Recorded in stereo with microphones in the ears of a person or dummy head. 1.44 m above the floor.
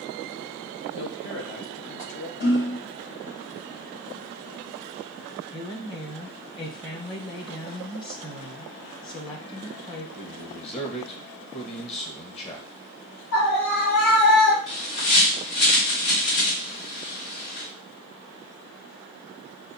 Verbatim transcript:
Here and there, a family lay down on the stone, selecting a plate. We will reserve it for the ensuing chat.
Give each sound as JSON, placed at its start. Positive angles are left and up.
{"t": 0.9, "sound": "a man speaking", "side_deg": 65, "distance_m": 1.1}
{"t": 2.4, "sound": "hammering", "side_deg": 70, "distance_m": 1.6}
{"t": 5.5, "sound": "a woman speaking", "side_deg": 30, "distance_m": 1.2}
{"t": 10.2, "sound": "a man speaking", "side_deg": 35, "distance_m": 1.2}
{"t": 13.3, "sound": "a scream", "side_deg": 80, "distance_m": 2.5}
{"t": 14.7, "sound": "a bird", "side_deg": 60, "distance_m": 2.5}